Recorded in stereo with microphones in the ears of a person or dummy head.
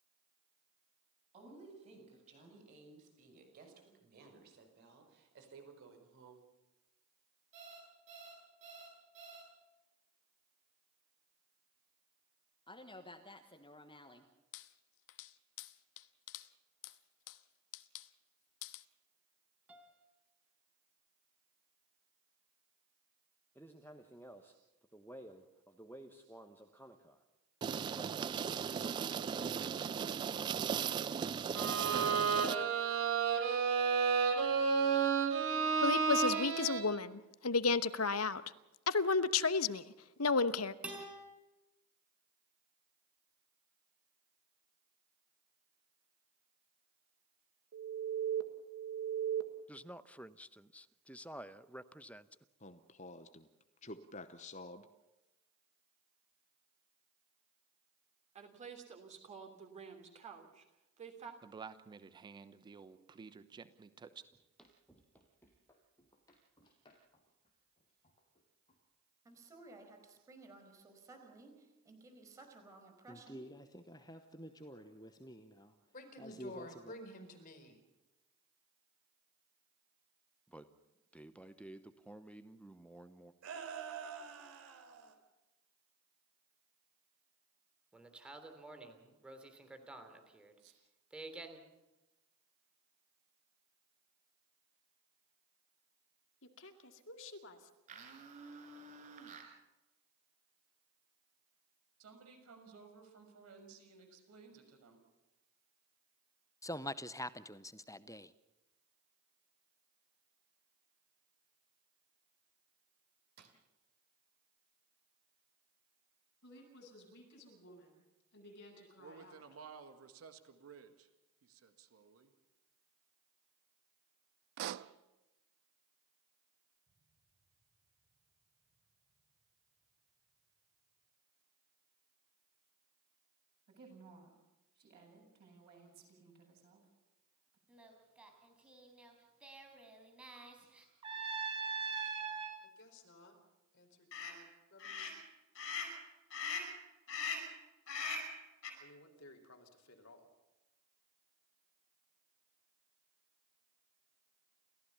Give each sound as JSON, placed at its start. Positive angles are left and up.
{"t": 1.3, "sound": "a woman speaking", "side_deg": -30, "distance_m": 9.0}
{"t": 7.5, "sound": "an alarm clock", "side_deg": -35, "distance_m": 9.5}
{"t": 12.7, "sound": "a woman speaking", "side_deg": 25, "distance_m": 1.2}
{"t": 14.5, "sound": "a pop", "side_deg": 70, "distance_m": 0.8}
{"t": 19.7, "sound": "a piano", "side_deg": -5, "distance_m": 2.5}
{"t": 23.6, "sound": "a man speaking", "side_deg": 5, "distance_m": 1.1}
{"t": 27.6, "sound": "boiling", "side_deg": -20, "distance_m": 0.6}
{"t": 31.6, "sound": "a violin", "side_deg": -80, "distance_m": 3.5}
{"t": 35.8, "sound": "a woman speaking", "side_deg": 85, "distance_m": 0.9}
{"t": 40.8, "sound": "a guitar", "side_deg": 0, "distance_m": 5.0}
{"t": 47.7, "sound": "an alarm", "side_deg": -70, "distance_m": 1.4}
{"t": 49.7, "sound": "a man speaking", "side_deg": 15, "distance_m": 0.7}
{"t": 52.6, "sound": "a man speaking", "side_deg": 40, "distance_m": 0.8}
{"t": 58.4, "sound": "a woman speaking", "side_deg": -40, "distance_m": 2.5}
{"t": 61.4, "sound": "a man speaking", "side_deg": -25, "distance_m": 0.9}
{"t": 64.3, "sound": "running footsteps", "side_deg": 5, "distance_m": 3.0}
{"t": 69.2, "sound": "a woman speaking", "side_deg": -10, "distance_m": 5.0}
{"t": 73.1, "sound": "a man speaking", "side_deg": 25, "distance_m": 1.0}
{"t": 75.9, "sound": "a woman speaking", "side_deg": 50, "distance_m": 4.5}
{"t": 80.5, "sound": "a man speaking", "side_deg": 5, "distance_m": 0.8}
{"t": 83.4, "sound": "a shout", "side_deg": -85, "distance_m": 4.0}
{"t": 87.9, "sound": "a man speaking", "side_deg": 0, "distance_m": 3.0}
{"t": 90.6, "sound": "a squeak", "side_deg": -70, "distance_m": 4.0}
{"t": 96.4, "sound": "a woman speaking", "side_deg": 75, "distance_m": 2.0}
{"t": 97.9, "sound": "a blender", "side_deg": -35, "distance_m": 4.5}
{"t": 102.0, "sound": "a woman speaking", "side_deg": -80, "distance_m": 6.0}
{"t": 106.6, "sound": "a man speaking", "side_deg": 15, "distance_m": 0.6}
{"t": 113.4, "sound": "a drawer", "side_deg": -60, "distance_m": 3.0}
{"t": 116.4, "sound": "a woman speaking", "side_deg": 65, "distance_m": 9.0}
{"t": 119.0, "sound": "a man speaking", "side_deg": -70, "distance_m": 1.7}
{"t": 124.6, "sound": "a pop", "side_deg": -60, "distance_m": 0.7}
{"t": 126.9, "sound": "an explosion", "side_deg": -15, "distance_m": 7.5}
{"t": 133.7, "sound": "a woman speaking", "side_deg": -55, "distance_m": 8.0}
{"t": 137.7, "sound": "singing", "side_deg": 0, "distance_m": 3.5}
{"t": 141.0, "sound": "a trumpet", "side_deg": -35, "distance_m": 6.0}
{"t": 142.6, "sound": "a woman speaking", "side_deg": 70, "distance_m": 4.5}
{"t": 144.1, "sound": "a scream", "side_deg": 75, "distance_m": 9.5}
{"t": 148.8, "sound": "a man speaking", "side_deg": 75, "distance_m": 3.0}